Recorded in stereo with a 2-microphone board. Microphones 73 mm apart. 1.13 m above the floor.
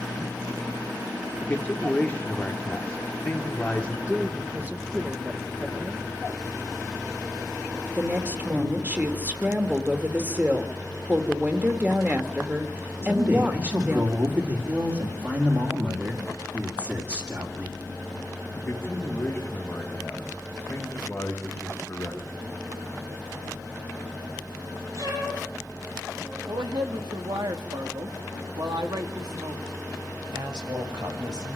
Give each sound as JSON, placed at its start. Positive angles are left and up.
{"t": 1.4, "sound": "a man speaking", "side_deg": 20, "distance_m": 3.0}
{"t": 4.1, "sound": "a woman speaking", "side_deg": -20, "distance_m": 1.5}
{"t": 8.0, "sound": "a woman speaking", "side_deg": -25, "distance_m": 2.5}
{"t": 13.0, "sound": "a man speaking", "side_deg": -45, "distance_m": 2.5}
{"t": 18.6, "sound": "a man speaking", "side_deg": 25, "distance_m": 5.0}
{"t": 24.9, "sound": "a cat meowing", "side_deg": -50, "distance_m": 9.5}
{"t": 26.5, "sound": "a man speaking", "side_deg": -70, "distance_m": 2.5}
{"t": 30.3, "sound": "a woman speaking", "side_deg": -75, "distance_m": 6.5}